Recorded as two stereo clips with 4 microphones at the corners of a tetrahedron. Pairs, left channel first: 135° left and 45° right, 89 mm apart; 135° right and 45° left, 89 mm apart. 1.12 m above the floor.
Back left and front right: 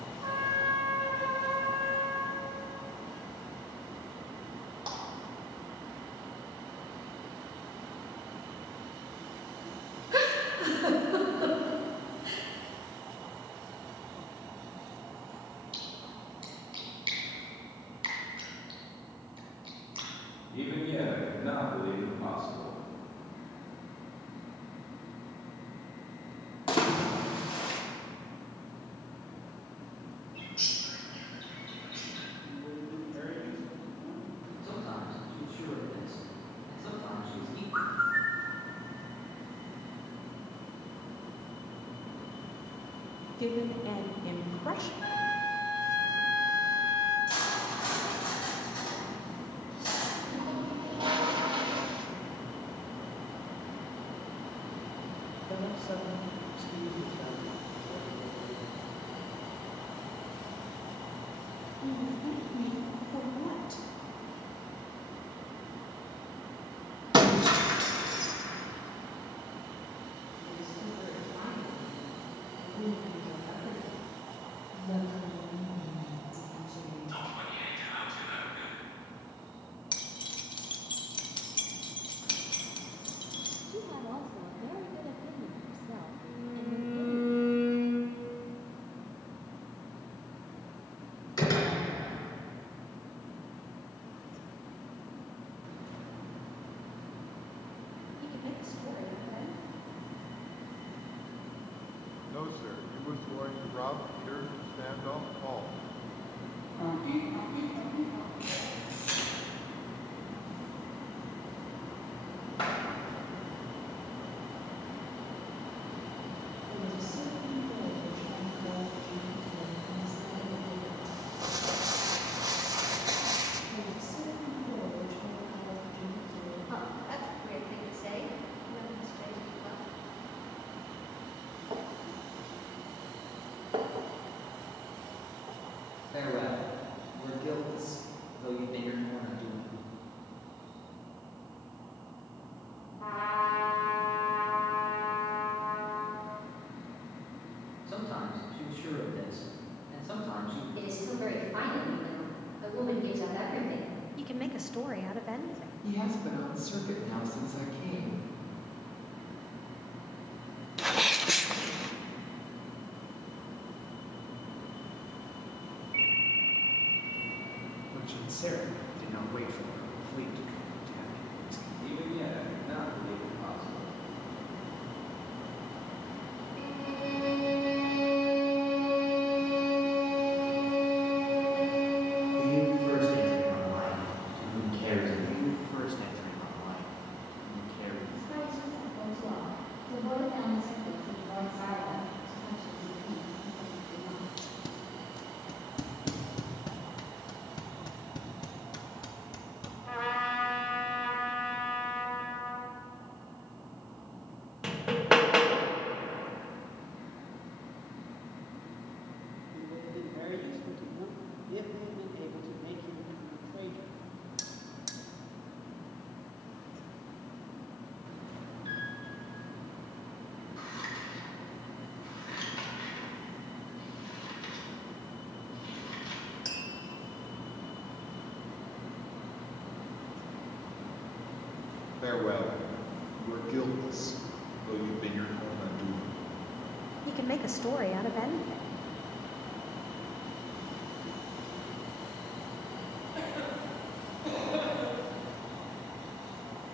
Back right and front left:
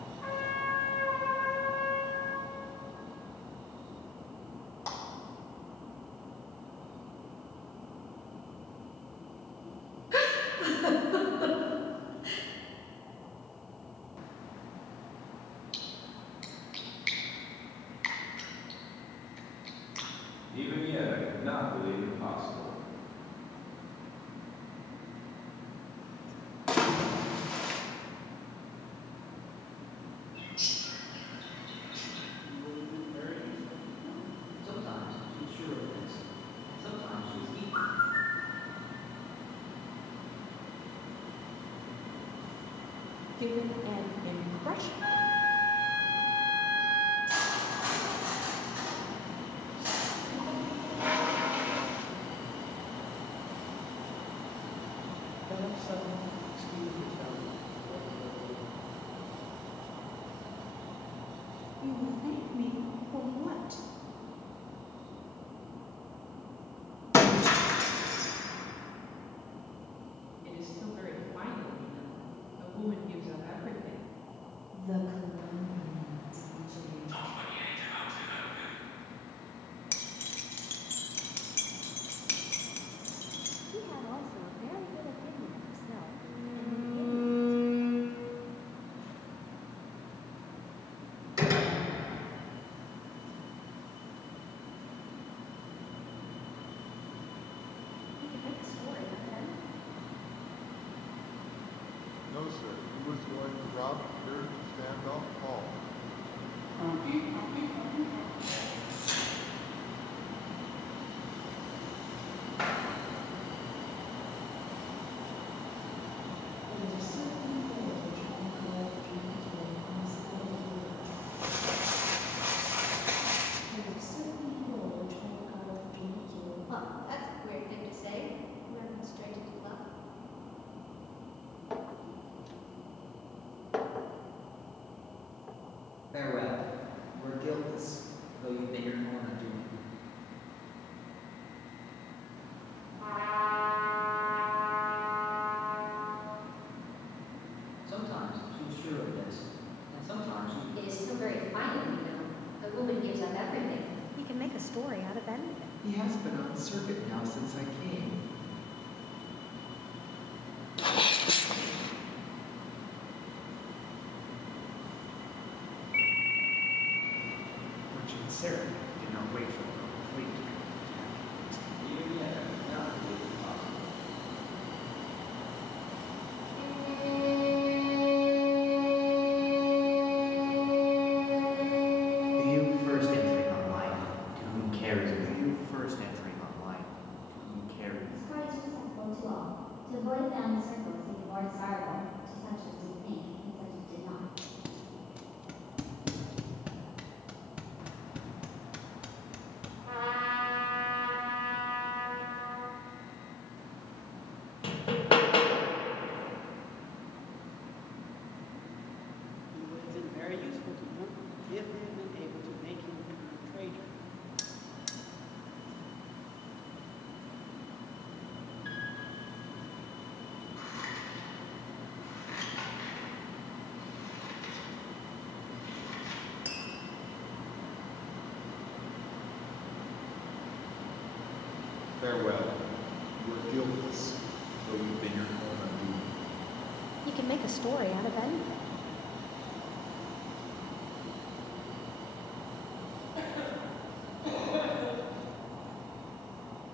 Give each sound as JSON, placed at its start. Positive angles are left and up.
{"t": 0.2, "sound": "a trumpet", "azimuth_deg": -80, "distance_m": 3.5}
{"t": 4.9, "sound": "a clap", "azimuth_deg": -75, "distance_m": 2.5}
{"t": 10.1, "sound": "a giggle", "azimuth_deg": -90, "distance_m": 2.0}
{"t": 15.7, "sound": "a splash", "azimuth_deg": -55, "distance_m": 2.5}
{"t": 20.5, "sound": "a man speaking", "azimuth_deg": 155, "distance_m": 3.0}
{"t": 26.7, "sound": "a splash", "azimuth_deg": 145, "distance_m": 1.4}
{"t": 30.4, "sound": "a bird", "azimuth_deg": -150, "distance_m": 3.0}
{"t": 32.4, "sound": "a man speaking", "azimuth_deg": -145, "distance_m": 2.5}
{"t": 34.6, "sound": "a man speaking", "azimuth_deg": 155, "distance_m": 2.5}
{"t": 37.7, "sound": "a bird", "azimuth_deg": -125, "distance_m": 0.9}
{"t": 43.3, "sound": "a woman speaking", "azimuth_deg": 90, "distance_m": 0.9}
{"t": 45.0, "sound": "a flute", "azimuth_deg": 95, "distance_m": 2.5}
{"t": 47.3, "sound": "cutlery clinking", "azimuth_deg": 115, "distance_m": 2.5}
{"t": 50.2, "sound": "a toilet flushing", "azimuth_deg": -25, "distance_m": 0.6}
{"t": 55.4, "sound": "a man speaking", "azimuth_deg": 140, "distance_m": 1.7}
{"t": 61.8, "sound": "a woman speaking", "azimuth_deg": 115, "distance_m": 1.9}
{"t": 67.1, "sound": "breaking glass", "azimuth_deg": -75, "distance_m": 1.1}
{"t": 70.4, "sound": "a woman speaking", "azimuth_deg": -50, "distance_m": 2.0}
{"t": 74.7, "sound": "a woman speaking", "azimuth_deg": 115, "distance_m": 1.4}
{"t": 77.1, "sound": "whispering", "azimuth_deg": 170, "distance_m": 3.5}
{"t": 79.9, "sound": "keys jangling", "azimuth_deg": 160, "distance_m": 0.7}
{"t": 83.7, "sound": "a woman speaking", "azimuth_deg": -75, "distance_m": 0.9}
{"t": 86.2, "sound": "a violin", "azimuth_deg": -105, "distance_m": 2.0}
{"t": 91.4, "sound": "a door slam", "azimuth_deg": 95, "distance_m": 3.5}
{"t": 98.2, "sound": "a woman speaking", "azimuth_deg": -70, "distance_m": 1.9}
{"t": 102.3, "sound": "a man speaking", "azimuth_deg": -155, "distance_m": 0.6}
{"t": 106.8, "sound": "a squeak", "azimuth_deg": 100, "distance_m": 3.0}
{"t": 108.4, "sound": "a camera shutter", "azimuth_deg": -155, "distance_m": 3.0}
{"t": 112.6, "sound": "a door slam", "azimuth_deg": 140, "distance_m": 3.5}
{"t": 116.7, "sound": "a woman speaking", "azimuth_deg": -90, "distance_m": 3.0}
{"t": 121.0, "sound": "crumpling", "azimuth_deg": -15, "distance_m": 0.6}
{"t": 123.7, "sound": "a woman speaking", "azimuth_deg": 100, "distance_m": 3.5}
{"t": 126.7, "sound": "a woman speaking", "azimuth_deg": -150, "distance_m": 2.0}
{"t": 131.7, "sound": "a clink", "azimuth_deg": -45, "distance_m": 0.5}
{"t": 136.1, "sound": "a man speaking", "azimuth_deg": 170, "distance_m": 2.0}
{"t": 143.0, "sound": "a trumpet", "azimuth_deg": 105, "distance_m": 3.5}
{"t": 147.9, "sound": "a man speaking", "azimuth_deg": -155, "distance_m": 1.6}
{"t": 150.8, "sound": "a woman speaking", "azimuth_deg": -100, "distance_m": 3.5}
{"t": 154.2, "sound": "a woman speaking", "azimuth_deg": 25, "distance_m": 0.6}
{"t": 155.8, "sound": "a woman speaking", "azimuth_deg": 135, "distance_m": 2.5}
{"t": 160.8, "sound": "a sneeze", "azimuth_deg": -130, "distance_m": 0.5}
{"t": 165.9, "sound": "a ringtone", "azimuth_deg": -20, "distance_m": 0.7}
{"t": 167.9, "sound": "a man speaking", "azimuth_deg": 155, "distance_m": 1.4}
{"t": 171.8, "sound": "a man speaking", "azimuth_deg": -120, "distance_m": 3.5}
{"t": 176.6, "sound": "a violin", "azimuth_deg": -145, "distance_m": 1.2}
{"t": 182.4, "sound": "a man speaking", "azimuth_deg": -65, "distance_m": 4.0}
{"t": 185.2, "sound": "a man speaking", "azimuth_deg": 165, "distance_m": 1.2}
{"t": 188.1, "sound": "a woman speaking", "azimuth_deg": -165, "distance_m": 2.0}
{"t": 194.4, "sound": "tape being pulled", "azimuth_deg": 120, "distance_m": 0.7}
{"t": 199.8, "sound": "a trumpet", "azimuth_deg": 60, "distance_m": 1.0}
{"t": 204.6, "sound": "hammering", "azimuth_deg": -130, "distance_m": 0.6}
{"t": 209.5, "sound": "a man speaking", "azimuth_deg": -40, "distance_m": 1.1}
{"t": 214.4, "sound": "a bell", "azimuth_deg": -50, "distance_m": 0.5}
{"t": 218.7, "sound": "a piano", "azimuth_deg": -70, "distance_m": 4.0}
{"t": 220.6, "sound": "scissors", "azimuth_deg": 170, "distance_m": 1.7}
{"t": 226.4, "sound": "tapping", "azimuth_deg": 110, "distance_m": 1.2}
{"t": 232.0, "sound": "a man speaking", "azimuth_deg": 95, "distance_m": 1.1}
{"t": 237.1, "sound": "a woman speaking", "azimuth_deg": -170, "distance_m": 0.5}
{"t": 243.2, "sound": "a cough", "azimuth_deg": -135, "distance_m": 4.0}